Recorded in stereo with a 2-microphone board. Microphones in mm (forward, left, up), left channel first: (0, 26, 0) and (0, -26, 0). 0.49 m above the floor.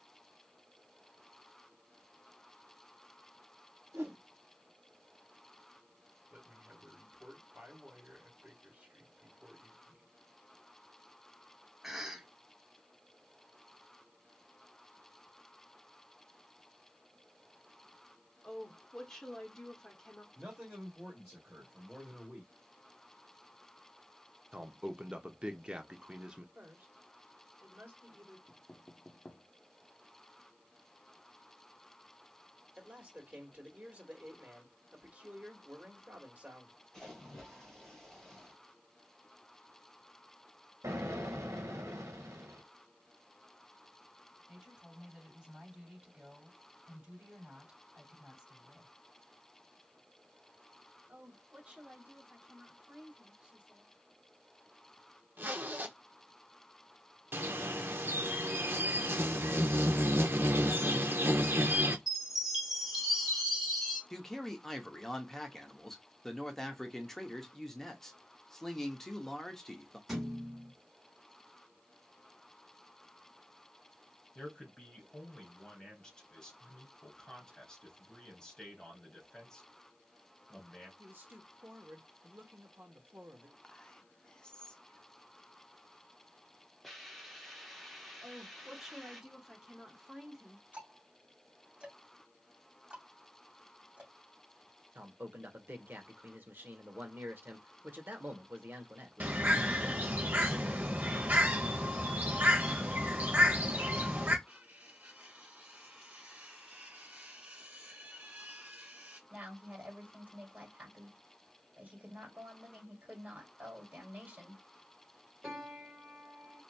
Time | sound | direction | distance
3.9 | a whoosh | 55° right (ahead or behind) | 1.4 m
6.3 | a man speaking | 25° right (ahead or behind) | 3 m
11.8 | a cough | 5° right (ahead or behind) | 0.8 m
18.4 | a woman speaking | 10° left (ahead or behind) | 1.4 m
20.4 | a man speaking | 5° right (ahead or behind) | 2 m
24.5 | a man speaking | 20° right (ahead or behind) | 0.7 m
26.6 | a woman speaking | 35° right (ahead or behind) | 1.7 m
28.5 | knocking | 30° left (ahead or behind) | 0.9 m
32.8 | a man speaking | 30° right (ahead or behind) | 1.6 m
36.9 | a splash | 10° left (ahead or behind) | 2 m
40.8 | an explosion | 75° right (ahead or behind) | 1.4 m
44.5 | a woman speaking | 15° right (ahead or behind) | 3 m
51.1 | a woman speaking | 20° right (ahead or behind) | 2.5 m
55.4 | a zipper | 40° right (ahead or behind) | 0.8 m
57.3 | a bird | 45° right (ahead or behind) | 0.7 m
62.1 | a chime | centre (ahead or behind) | 1.6 m
64.1 | a man speaking | 5° left (ahead or behind) | 0.8 m
70.1 | a thud | 5° right (ahead or behind) | 2.5 m
74.3 | a man speaking | 15° left (ahead or behind) | 2.5 m
81.0 | a woman speaking | 40° right (ahead or behind) | 1.1 m
83.6 | whispering | 20° left (ahead or behind) | 0.7 m
86.8 | a hiss | 5° left (ahead or behind) | 1.2 m
88.2 | a woman speaking | 10° right (ahead or behind) | 1.3 m
90.7 | ticking | 25° right (ahead or behind) | 2.5 m
95.0 | a man speaking | 40° right (ahead or behind) | 1.2 m
99.2 | a bird | 35° right (ahead or behind) | 1.1 m
104.5 | cutlery clinking | 30° right (ahead or behind) | 2.5 m
109.3 | a woman speaking | 25° right (ahead or behind) | 2.5 m
115.4 | a piano | 15° right (ahead or behind) | 1.9 m